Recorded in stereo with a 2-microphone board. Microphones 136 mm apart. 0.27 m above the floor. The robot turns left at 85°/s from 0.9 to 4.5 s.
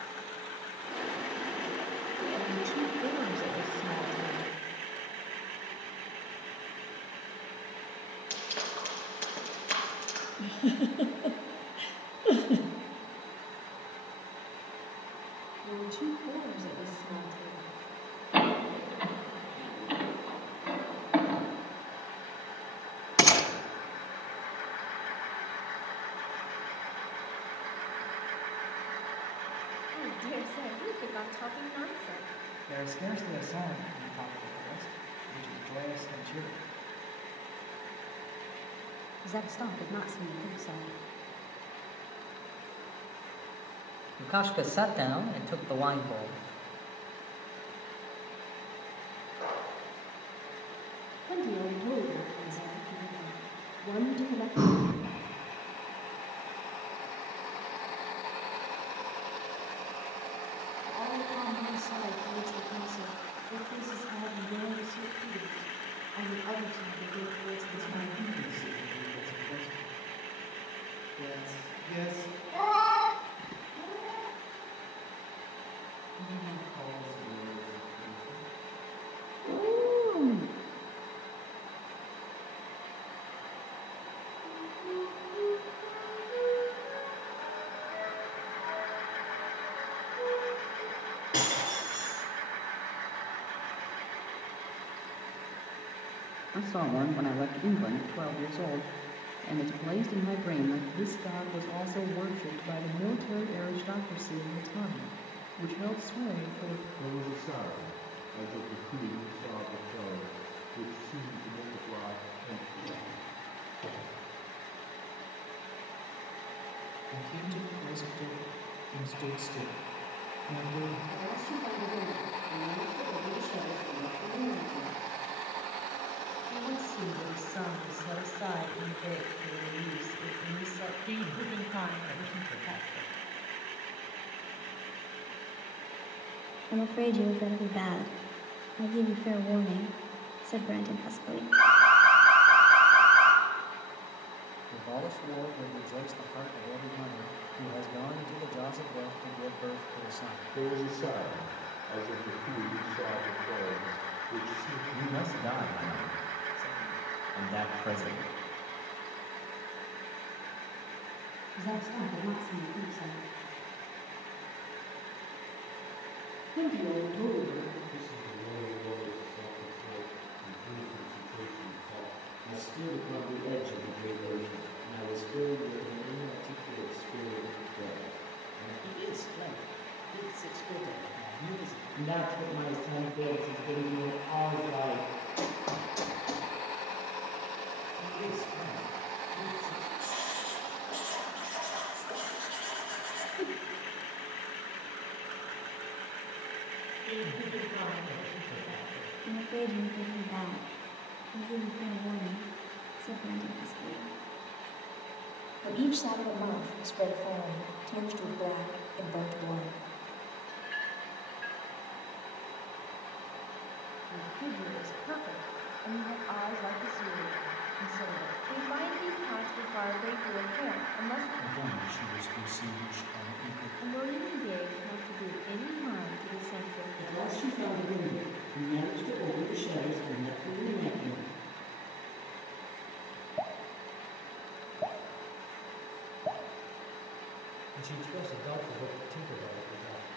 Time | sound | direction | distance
2.4 | a woman speaking | 25° right (ahead or behind) | 1.3 m
8.3 | frying | 15° left (ahead or behind) | 4 m
10.4 | a giggle | 50° left (ahead or behind) | 1.1 m
15.6 | a woman speaking | 40° right (ahead or behind) | 2.0 m
18.3 | a door slam | 10° right (ahead or behind) | 1.6 m
23.2 | a gunshot | 25° left (ahead or behind) | 1.0 m
29.9 | a woman speaking | 15° left (ahead or behind) | 1.2 m
32.7 | a man speaking | 10° right (ahead or behind) | 1.7 m
39.2 | a woman speaking | 25° left (ahead or behind) | 1.1 m
44.2 | a man speaking | 15° right (ahead or behind) | 1.0 m
49.4 | a gunshot | 30° right (ahead or behind) | 6.5 m
51.3 | a woman speaking | 40° left (ahead or behind) | 1.3 m
54.6 | breathing | 25° right (ahead or behind) | 1.3 m
60.9 | a woman speaking | 20° right (ahead or behind) | 2 m
67.7 | a man speaking | 20° right (ahead or behind) | 7 m
71.2 | a man speaking | 15° left (ahead or behind) | 4 m
72.5 | a cat meowing | 5° left (ahead or behind) | 0.7 m
76.2 | a man speaking | 15° left (ahead or behind) | 2.5 m
79.4 | a cat meowing | 65° right (ahead or behind) | 0.6 m
84.4 | a flute | centre (ahead or behind) | 7 m
91.3 | breaking glass | 65° left (ahead or behind) | 3 m
96.5 | a man speaking | centre (ahead or behind) | 1.0 m
100.9 | a woman speaking | 15° left (ahead or behind) | 1.1 m
107.0 | a man speaking | 5° left (ahead or behind) | 2 m
112.7 | a drawer | 5° left (ahead or behind) | 3 m
117.1 | a man speaking | 35° left (ahead or behind) | 4 m
121.1 | a woman speaking | 20° right (ahead or behind) | 6 m
126.5 | a woman speaking | 5° left (ahead or behind) | 1.6 m
131.1 | a woman speaking | 5° left (ahead or behind) | 1.4 m
136.7 | a woman speaking | 5° left (ahead or behind) | 0.9 m
141.5 | an alarm | 10° right (ahead or behind) | 4.5 m
144.7 | a man speaking | 30° left (ahead or behind) | 1.1 m
150.5 | a man speaking | centre (ahead or behind) | 5 m
154.9 | a man speaking | 20° right (ahead or behind) | 1.5 m
161.6 | a woman speaking | 5° right (ahead or behind) | 6.5 m
166.5 | a woman speaking | 45° right (ahead or behind) | 1.8 m
167.9 | a man speaking | 50° left (ahead or behind) | 2.5 m
172.4 | a man speaking | 50° right (ahead or behind) | 6.5 m
178.8 | a man speaking | 45° left (ahead or behind) | 1.2 m
181.9 | a woman speaking | 45° left (ahead or behind) | 2 m
185.4 | running footsteps | 15° left (ahead or behind) | 1.7 m
188.0 | a man speaking | 45° right (ahead or behind) | 7 m
190.0 | writing | 35° right (ahead or behind) | 6 m
193.4 | a whoosh | 35° left (ahead or behind) | 0.6 m
197.1 | a woman speaking | 55° right (ahead or behind) | 3.5 m
199.2 | a woman speaking | centre (ahead or behind) | 2.5 m
205.6 | a woman speaking | 50° left (ahead or behind) | 1.6 m
210.5 | a clink | 10° right (ahead or behind) | 3.5 m
214.1 | a woman speaking | 25° left (ahead or behind) | 1.6 m
218.5 | a woman speaking | 15° right (ahead or behind) | 1.5 m
221.4 | a man speaking | 15° right (ahead or behind) | 1.9 m
223.8 | a woman speaking | 15° left (ahead or behind) | 1.1 m
227.0 | a woman speaking | 55° right (ahead or behind) | 5.5 m
233.4 | dripping | 5° right (ahead or behind) | 0.9 m
237.8 | a man speaking | 55° right (ahead or behind) | 2.5 m